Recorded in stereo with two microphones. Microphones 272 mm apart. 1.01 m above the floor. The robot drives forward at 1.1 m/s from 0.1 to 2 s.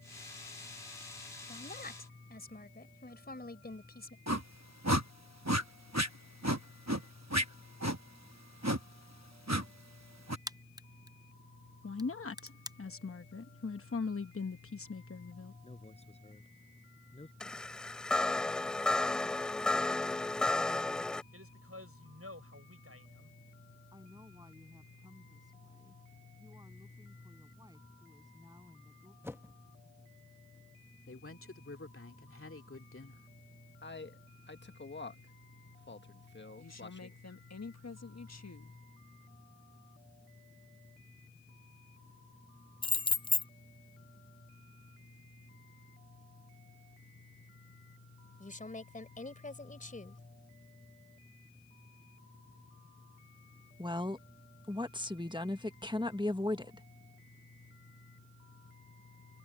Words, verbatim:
Why not? Asked Margaret, who had formerly been the peacemaker. Why not? Asked Margaret, who had formerly been the peacemaker of the village. No voice was heard. No. It is because you know how weak I am. I know why you have come this way. You are looking for your wife, who is now in the book. They went to the riverbank and had a good dinner. I I took a walk, faltered Phil. You shall make them any present you choose. You shall make them any present you choose. Well, what's to be done if it cannot be avoided?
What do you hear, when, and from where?
1.5 s a woman speaking: 30° left (ahead or behind); by 4.2 s 35° left (ahead or behind)
4.3 s a whoosh: 70° right (ahead or behind)
10.5 s a crack: 15° right (ahead or behind)
11.8 s a woman speaking: 50° left (ahead or behind)
15.6 s a man speaking: 20° left (ahead or behind)
17.4 s a chime: 5° left (ahead or behind)
21.3 s a man speaking: 55° right (ahead or behind)
23.9 s a woman speaking: 15° right (ahead or behind)
29.2 s a whoosh: 10° right (ahead or behind)
31.1 s a woman speaking: 50° left (ahead or behind)
33.8 s a man speaking: 40° left (ahead or behind)
36.6 s a woman speaking: 65° left (ahead or behind)
42.8 s keys jangling: 20° left (ahead or behind)
48.4 s a woman speaking: 30° left (ahead or behind)
53.8 s a woman speaking: 15° right (ahead or behind)